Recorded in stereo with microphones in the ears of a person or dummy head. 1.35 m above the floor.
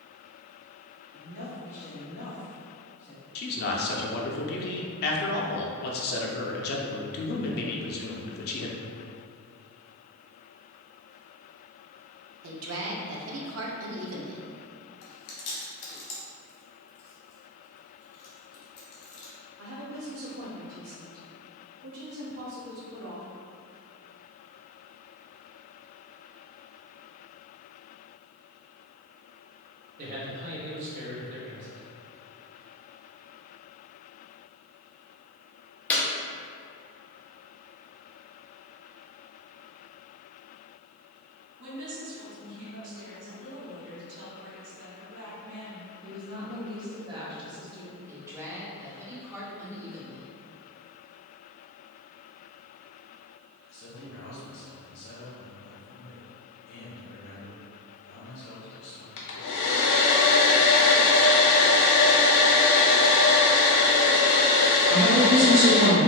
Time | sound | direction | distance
1.1 | a woman speaking | 35° left (ahead or behind) | 1.8 m
3.4 | a man speaking | 55° left (ahead or behind) | 0.7 m
12.4 | a woman speaking | 85° right | 0.8 m
15.0 | chewing | 55° left (ahead or behind) | 1.1 m
19.6 | a woman speaking | 75° right (ahead or behind) | 0.8 m
30.0 | a man speaking | 45° right (ahead or behind) | 1.5 m
35.9 | a clap | 10° left (ahead or behind) | 0.7 m
41.6 | a woman speaking | 60° right (ahead or behind) | 1.6 m
46.0 | a woman speaking | 25° right (ahead or behind) | 1.3 m
48.1 | a woman speaking | 10° right (ahead or behind) | 1.4 m
53.7 | a man speaking | 65° left (ahead or behind) | 2.0 m
59.2 | a hair dryer | 70° left (ahead or behind) | 0.7 m
64.9 | a woman speaking | 85° right | 1.8 m